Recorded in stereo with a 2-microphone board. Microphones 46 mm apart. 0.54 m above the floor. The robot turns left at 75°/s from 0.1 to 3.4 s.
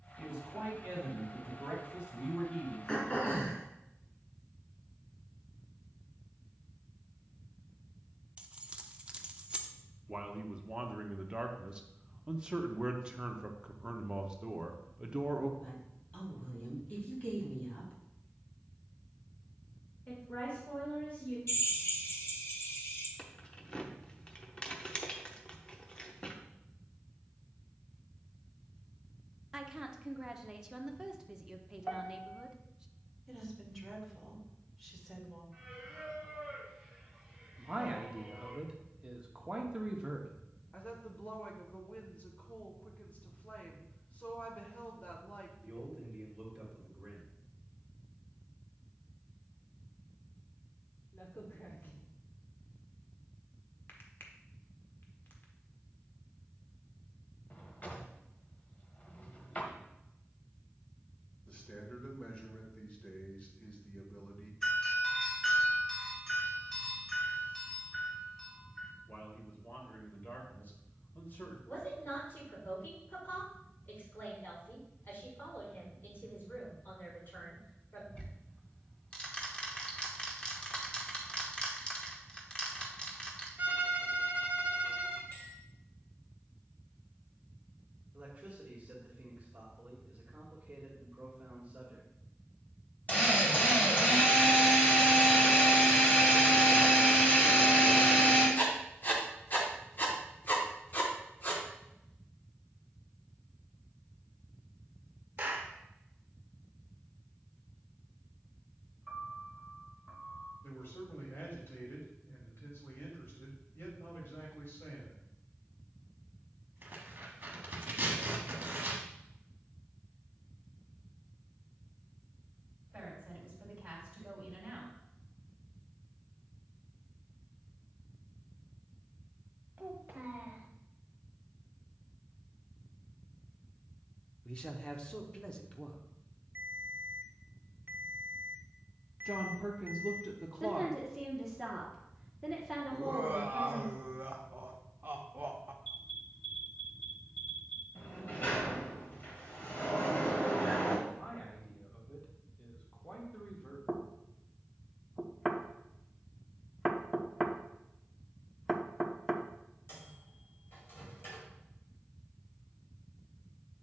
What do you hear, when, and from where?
0.2 s a man speaking: 15° right, 3.5 m; by 2.8 s 150° left, 3.5 m
2.9 s throat clearing: 160° left, 1.8 m; by 3.6 s 120° left, 1.8 m
8.4 s keys jangling: 20° right (ahead or behind), 0.6 m
10.1 s a man speaking: 20° right (ahead or behind), 0.7 m
15.6 s a woman speaking: 35° left (ahead or behind), 2.5 m
20.1 s a woman speaking: 35° left (ahead or behind), 1.8 m
21.5 s a drill: 65° left (ahead or behind), 1.0 m
23.2 s keys jangling: 25° left (ahead or behind), 0.7 m
29.5 s a woman speaking: 15° right (ahead or behind), 0.7 m
31.9 s a piano: 25° left (ahead or behind), 1.4 m
33.3 s a woman speaking: centre (ahead or behind), 1.9 m
35.5 s singing: 5° right (ahead or behind), 3 m
37.6 s a man speaking: 20° right (ahead or behind), 0.9 m
40.7 s a woman speaking: 35° left (ahead or behind), 1.4 m
45.6 s a man speaking: 10° right (ahead or behind), 2.5 m
51.1 s a crack: 50° left (ahead or behind), 1.1 m
57.5 s a drawer: 40° left (ahead or behind), 1.1 m
61.5 s a man speaking: 30° left (ahead or behind), 1.7 m
64.6 s a doorbell: 20° left (ahead or behind), 4 m
69.1 s a man speaking: 50° left (ahead or behind), 2.0 m
71.7 s a woman speaking: 55° left (ahead or behind), 4 m
78.1 s ticking: 25° left (ahead or behind), 1.4 m
83.6 s a violin: 40° right (ahead or behind), 1.4 m
85.3 s a bell: 55° left (ahead or behind), 2.0 m
88.1 s a man speaking: 35° right (ahead or behind), 1.9 m
93.1 s a drill: 40° left (ahead or behind), 3 m
98.6 s writing: 45° left (ahead or behind), 1.3 m
105.4 s a clap: 50° right (ahead or behind), 1.5 m
109.1 s a piano: centre (ahead or behind), 2 m
110.6 s a man speaking: 60° left (ahead or behind), 2.5 m
116.8 s tearing paper: 45° right (ahead or behind), 1.4 m
122.9 s a woman speaking: 30° right (ahead or behind), 3 m
129.8 s a child speaking: 40° right (ahead or behind), 1.2 m
134.4 s a man speaking: 20° left (ahead or behind), 1.0 m
136.6 s a ringtone: 55° right (ahead or behind), 1.2 m
139.2 s a woman speaking: 10° right (ahead or behind), 0.8 m
140.6 s a woman speaking: 5° right (ahead or behind), 1.1 m
142.9 s laughter: 45° right (ahead or behind), 1.0 m
145.8 s an alarm: 25° left (ahead or behind), 3 m
147.9 s a sliding door: 45° left (ahead or behind), 1.6 m
151.1 s a man speaking: 30° left (ahead or behind), 1.6 m
153.9 s knocking: centre (ahead or behind), 0.6 m
159.9 s a microwave: 55° left (ahead or behind), 2.5 m